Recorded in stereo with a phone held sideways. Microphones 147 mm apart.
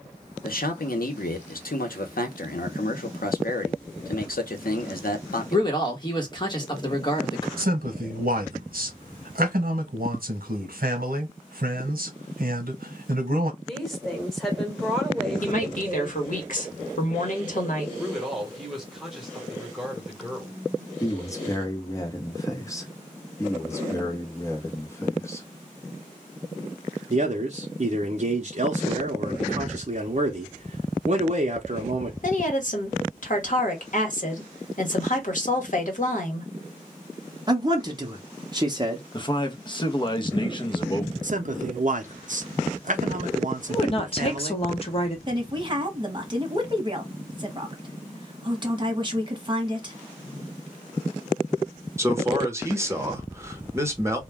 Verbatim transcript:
The shopping inebriate is too much of a factor in our commercial prosperity to make such a thing as that popular. Through it all, he was conscious of the regard of the... Sympathy widens. Economic wants include family, friends, and, and a growing... These things had been brought away... He might be there for weeks, from morning till night. Through it all, he was conscious of the regard of the girl. He was very red in the face. He was very red in the face. The others, either engaged elsewhere or consciously unworthy, went away after a moment. Then he added some tartaric acid and some hypersulfate of lime. I want to do it, she said. The five civilized nations of open sympathy widens. Economic wants. It would not take so long to write it. Then if we had the mutton, it would be real, said Robert. Oh, don't I wish we could find it. So far as he saw, Miss Mel...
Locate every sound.
0.4 s a man speaking: 80° left, 0.7 m
5.5 s a man speaking: 30° left (ahead or behind), 1.1 m
7.6 s a man speaking: 85° right, 0.9 m
13.6 s a woman speaking: centre (ahead or behind), 1.3 m
15.4 s a woman speaking: 60° left (ahead or behind), 1.1 m
18.0 s a man speaking: centre (ahead or behind), 1.2 m
21.0 s a man speaking: 20° left (ahead or behind), 1.0 m
23.4 s a man speaking: 20° left (ahead or behind), 0.8 m
27.1 s a man speaking: 55° right (ahead or behind), 0.6 m
32.2 s a woman speaking: 60° left (ahead or behind), 1.2 m
37.5 s a man speaking: 30° right (ahead or behind), 0.6 m
39.1 s a man speaking: 35° left (ahead or behind), 0.7 m
41.2 s a man speaking: 60° right (ahead or behind), 0.6 m
43.7 s a woman speaking: 40° left (ahead or behind), 0.9 m
45.3 s a woman speaking: 30° right (ahead or behind), 1.0 m
52.0 s a man speaking: 20° right (ahead or behind), 0.9 m